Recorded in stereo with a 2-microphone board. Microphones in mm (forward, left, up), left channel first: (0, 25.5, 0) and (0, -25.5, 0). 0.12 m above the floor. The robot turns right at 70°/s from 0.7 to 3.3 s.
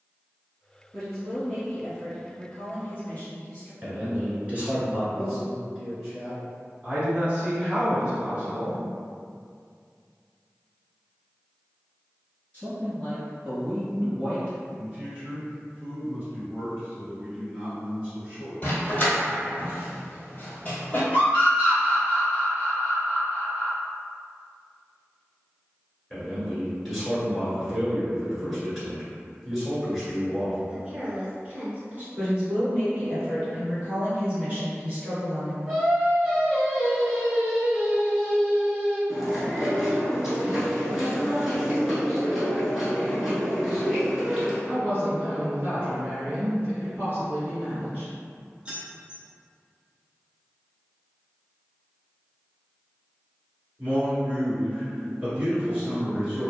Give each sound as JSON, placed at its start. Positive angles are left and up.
{"t": 0.9, "sound": "a woman speaking", "azimuth_deg": -15, "distance_m": 1.5}
{"t": 3.8, "sound": "a man speaking", "side_deg": -30, "distance_m": 1.1}
{"t": 5.1, "sound": "a man speaking", "side_deg": 0, "distance_m": 1.9}
{"t": 6.8, "sound": "a man speaking", "side_deg": -30, "distance_m": 1.3}
{"t": 12.5, "sound": "a man speaking", "side_deg": 25, "distance_m": 1.9}
{"t": 14.8, "sound": "a man speaking", "side_deg": -25, "distance_m": 1.7}
{"t": 18.6, "sound": "a dog barking", "side_deg": 30, "distance_m": 1.1}
{"t": 21.1, "sound": "a scream", "side_deg": -30, "distance_m": 1.7}
{"t": 26.1, "sound": "a man speaking", "side_deg": 5, "distance_m": 1.5}
{"t": 30.7, "sound": "a woman speaking", "side_deg": -30, "distance_m": 1.9}
{"t": 32.2, "sound": "a woman speaking", "side_deg": -25, "distance_m": 1.5}
{"t": 35.7, "sound": "singing", "side_deg": -10, "distance_m": 1.6}
{"t": 39.1, "sound": "chewing", "side_deg": -10, "distance_m": 0.9}
{"t": 44.7, "sound": "a woman speaking", "side_deg": -35, "distance_m": 1.8}
{"t": 48.6, "sound": "keys jangling", "side_deg": -20, "distance_m": 0.8}
{"t": 53.8, "sound": "a man speaking", "side_deg": -30, "distance_m": 1.4}